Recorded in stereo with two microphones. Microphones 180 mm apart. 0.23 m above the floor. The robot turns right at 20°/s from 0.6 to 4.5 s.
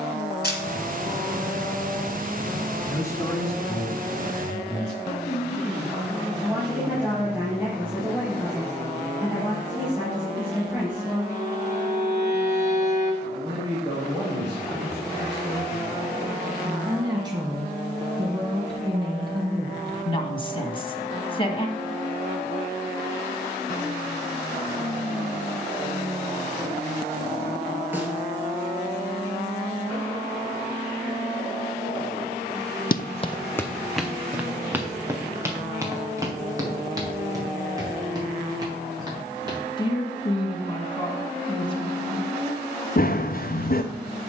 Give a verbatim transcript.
No stories of One thing about the necklace is the wedding process, and about his side is, is the friends. Well, Wherever you go, what is happening to the backstory? Unnaturally, the world remained unmoved. Nonsense, said Anne. Dear Queen of my heart,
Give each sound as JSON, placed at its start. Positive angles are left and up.
{"t": 0.4, "sound": "a camera shutter", "side_deg": 65, "distance_m": 2.0}
{"t": 2.9, "sound": "a man speaking", "side_deg": 20, "distance_m": 1.4}
{"t": 5.1, "sound": "a man speaking", "side_deg": 40, "distance_m": 1.2}
{"t": 6.4, "sound": "a woman speaking", "side_deg": -10, "distance_m": 4.0}
{"t": 11.3, "sound": "a violin", "side_deg": 45, "distance_m": 2.5}
{"t": 13.2, "sound": "a man speaking", "side_deg": -25, "distance_m": 3.0}
{"t": 16.6, "sound": "a woman speaking", "side_deg": -25, "distance_m": 2.5}
{"t": 20.1, "sound": "a woman speaking", "side_deg": 30, "distance_m": 1.6}
{"t": 27.9, "sound": "a snare drum", "side_deg": -10, "distance_m": 3.0}
{"t": 32.9, "sound": "running footsteps", "side_deg": 60, "distance_m": 0.5}
{"t": 39.8, "sound": "a woman speaking", "side_deg": 30, "distance_m": 2.5}
{"t": 43.0, "sound": "running footsteps", "side_deg": 55, "distance_m": 1.1}